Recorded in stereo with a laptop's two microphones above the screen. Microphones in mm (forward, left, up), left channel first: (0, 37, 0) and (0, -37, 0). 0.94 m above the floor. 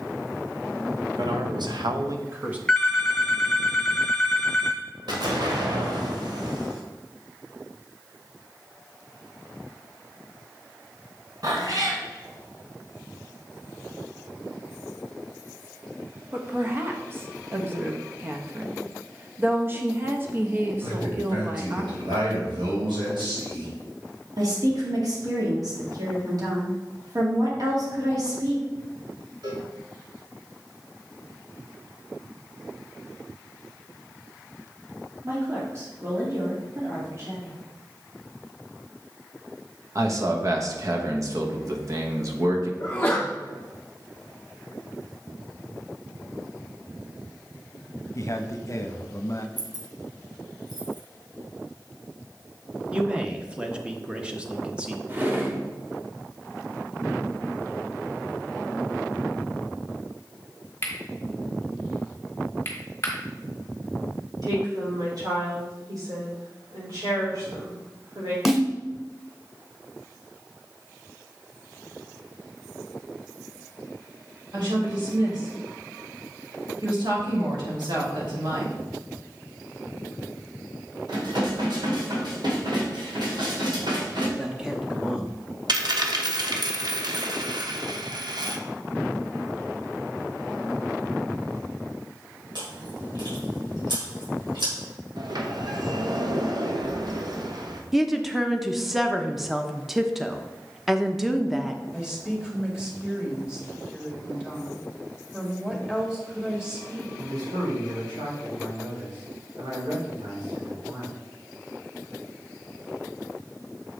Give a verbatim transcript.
Bernard was howling and cursing. But perhaps, observed Catherine, though she has behaved so ill by our light of those at sea. I speak from experience, the curate went on. From what else could I speak? My clerks, Roland York and Arthur Channing. I saw vast caverns filled with the things working. He had the air of a man. You may, Fledgeby graciously conceded. Take them, my child, he said, and cherish them, for they... I shall be dismissed. He was talking more to himself than to Mike. That can't go on. He had determined to sever himself from Tifto, and in doing that, I speak from experience, the curate went on. From what else could I speak? His hurry had attracted my notice, and I recognized it at once.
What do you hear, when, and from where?
1.2 s a man speaking: 65° right (ahead or behind), 1.2 m; by 2.6 s 20° right (ahead or behind), 0.9 m
2.7 s a phone ringing: 10° left (ahead or behind), 1.4 m
5.1 s an explosion: 70° right (ahead or behind), 1.4 m
11.4 s a cat meowing: 55° right (ahead or behind), 1.7 m
16.3 s a woman speaking: 30° right (ahead or behind), 0.8 m
20.8 s a man speaking: 85° right, 3 m
24.4 s a woman speaking: 55° right (ahead or behind), 2.5 m
29.4 s a cowbell: 70° right (ahead or behind), 3.5 m
35.2 s a woman speaking: 40° right (ahead or behind), 2 m
40.0 s a man speaking: 45° right (ahead or behind), 1.0 m
42.8 s a sneeze: 25° left (ahead or behind), 1.3 m
48.1 s a man speaking: 40° left (ahead or behind), 0.8 m
49.6 s keys jangling: 60° right (ahead or behind), 1.0 m
52.9 s a man speaking: 15° right (ahead or behind), 1.0 m
55.1 s a drawer: 25° right (ahead or behind), 1.5 m
60.8 s cutlery clinking: 35° left (ahead or behind), 1.2 m
64.4 s a woman speaking: 55° right (ahead or behind), 3 m
68.5 s a snare drum: 5° right (ahead or behind), 1.7 m
74.5 s a woman speaking: 85° right, 3.5 m
81.1 s dishes clattering: 75° right (ahead or behind), 1.9 m
84.4 s a man speaking: 10° right (ahead or behind), 0.8 m
85.7 s a dropped coin: 70° right (ahead or behind), 0.9 m
92.5 s chewing: 90° right, 3 m
95.2 s a sliding door: 65° right (ahead or behind), 0.8 m
97.9 s a woman speaking: 5° right (ahead or behind), 0.8 m
101.9 s a woman speaking: 10° right (ahead or behind), 2.5 m
107.2 s a man speaking: 75° right (ahead or behind), 3.5 m